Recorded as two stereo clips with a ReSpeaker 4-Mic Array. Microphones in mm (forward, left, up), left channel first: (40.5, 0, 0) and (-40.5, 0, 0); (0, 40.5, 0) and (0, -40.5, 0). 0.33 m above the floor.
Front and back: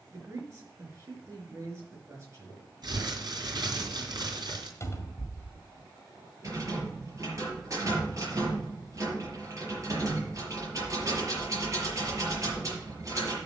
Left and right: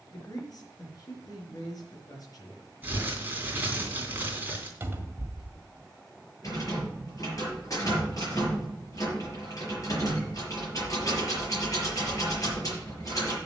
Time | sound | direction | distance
0.1 | a man speaking | 125° left | 5 m
2.8 | crumpling | 155° right | 3 m
4.8 | a cupboard door | 35° right | 1.6 m
6.4 | a rattle | 130° left | 6 m